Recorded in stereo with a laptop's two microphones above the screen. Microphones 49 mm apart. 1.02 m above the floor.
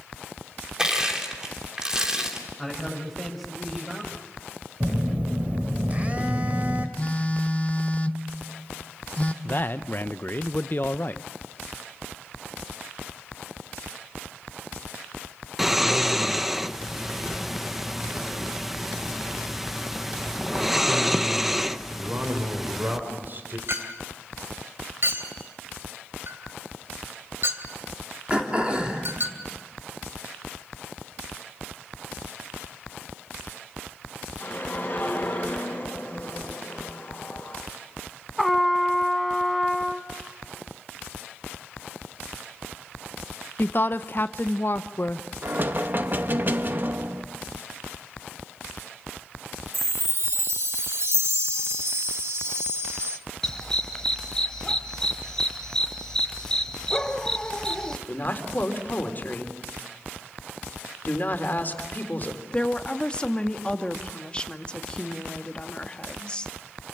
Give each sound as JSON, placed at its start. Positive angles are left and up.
{"t": 0.8, "sound": "crushing", "side_deg": -15, "distance_m": 3.0}
{"t": 2.6, "sound": "a man speaking", "side_deg": 5, "distance_m": 4.5}
{"t": 4.8, "sound": "a phone buzzing", "side_deg": -30, "distance_m": 2.0}
{"t": 7.0, "sound": "a phone buzzing", "side_deg": 30, "distance_m": 0.7}
{"t": 9.4, "sound": "a man speaking", "side_deg": 45, "distance_m": 0.6}
{"t": 15.6, "sound": "snoring", "side_deg": -5, "distance_m": 1.1}
{"t": 22.0, "sound": "a man speaking", "side_deg": -45, "distance_m": 5.0}
{"t": 23.7, "sound": "a clink", "side_deg": -55, "distance_m": 2.5}
{"t": 28.3, "sound": "throat clearing", "side_deg": -25, "distance_m": 3.0}
{"t": 34.4, "sound": "a whoosh", "side_deg": 35, "distance_m": 5.0}
{"t": 38.4, "sound": "a trumpet", "side_deg": 0, "distance_m": 1.7}
{"t": 43.6, "sound": "a woman speaking", "side_deg": 45, "distance_m": 0.7}
{"t": 45.4, "sound": "knocking", "side_deg": -45, "distance_m": 0.9}
{"t": 49.7, "sound": "a chime", "side_deg": -75, "distance_m": 1.5}
{"t": 53.4, "sound": "a dog barking", "side_deg": 15, "distance_m": 1.3}
{"t": 58.1, "sound": "a woman speaking", "side_deg": 40, "distance_m": 3.5}
{"t": 62.5, "sound": "a woman speaking", "side_deg": 20, "distance_m": 1.9}